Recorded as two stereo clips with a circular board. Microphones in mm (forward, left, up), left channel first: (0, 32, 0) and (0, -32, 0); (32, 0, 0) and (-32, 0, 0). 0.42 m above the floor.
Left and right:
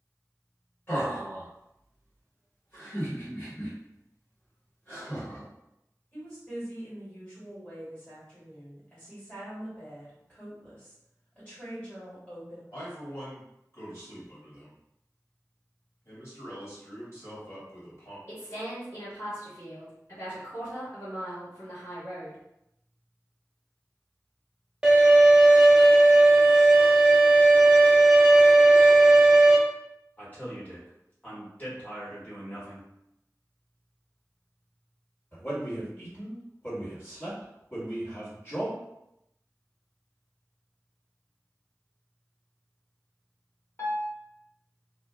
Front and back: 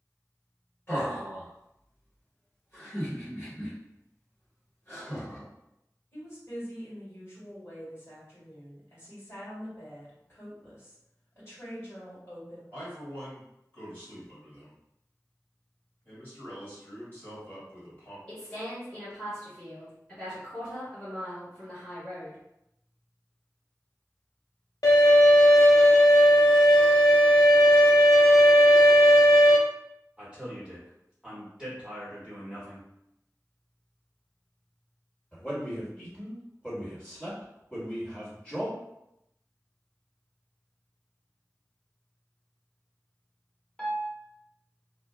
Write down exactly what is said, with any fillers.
He was busy in the usual way this afternoon as he sat on the bed, coatless, a trade journal open. I, for one, go to sleep under them. And Mister Ellis drew himself up with a pomp. It stands in a pasture field, about a quarter of a mile from the high road. I tell you, Dick, I'm dead tired of doing nothing. When we have eaten, when we have slept, when we have job.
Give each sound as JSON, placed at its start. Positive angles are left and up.
{"t": 0.9, "sound": "laughter", "azimuth_deg": 40, "distance_m": 1.6}
{"t": 6.1, "sound": "a woman speaking", "azimuth_deg": 30, "distance_m": 1.9}
{"t": 12.7, "sound": "a man speaking", "azimuth_deg": 55, "distance_m": 1.8}
{"t": 18.3, "sound": "a woman speaking", "azimuth_deg": 75, "distance_m": 1.5}
{"t": 24.8, "sound": "a violin", "azimuth_deg": -10, "distance_m": 0.6}
{"t": 30.2, "sound": "a man speaking", "azimuth_deg": 120, "distance_m": 1.4}
{"t": 35.3, "sound": "a man speaking", "azimuth_deg": 60, "distance_m": 1.7}
{"t": 43.8, "sound": "a piano", "azimuth_deg": 70, "distance_m": 0.5}